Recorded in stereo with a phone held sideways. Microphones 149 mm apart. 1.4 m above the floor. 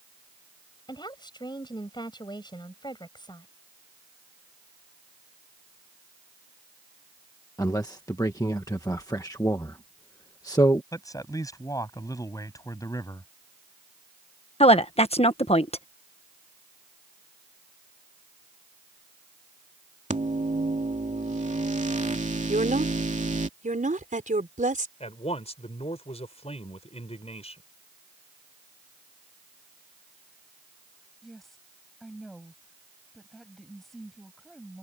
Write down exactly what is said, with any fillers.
and how strange an infatuation on Frederick's side. Unless the breaking out of a fresh war. So let's at least walk a little way toward the river. However, that's not the point. You're not... You're not at your blessed... At once, the north was aflame with indignation. Yes, I know, but that didn't seem to occur in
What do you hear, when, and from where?
0.9 s a woman speaking: 30° left (ahead or behind)
7.6 s a man speaking: 25° left (ahead or behind)
10.9 s a man speaking: 25° left (ahead or behind)
14.6 s a woman speaking: 45° left (ahead or behind)
20.1 s a microwave: 55° right (ahead or behind)
22.5 s a woman speaking: 60° right (ahead or behind)
25.0 s a man speaking: 45° left (ahead or behind)
31.2 s a woman speaking: centre (ahead or behind)